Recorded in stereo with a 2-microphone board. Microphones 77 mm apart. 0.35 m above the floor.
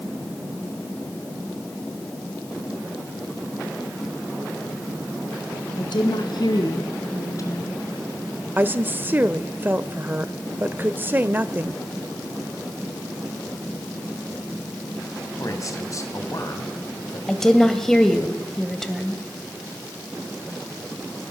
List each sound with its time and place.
5.8 s a woman speaking: 75° left (ahead or behind), 3.5 m; by 7.8 s 40° left (ahead or behind), 3.5 m
8.6 s a woman speaking: 25° right (ahead or behind), 0.9 m
15.4 s a man speaking: 45° left (ahead or behind), 3 m
17.3 s a woman speaking: 5° left (ahead or behind), 2 m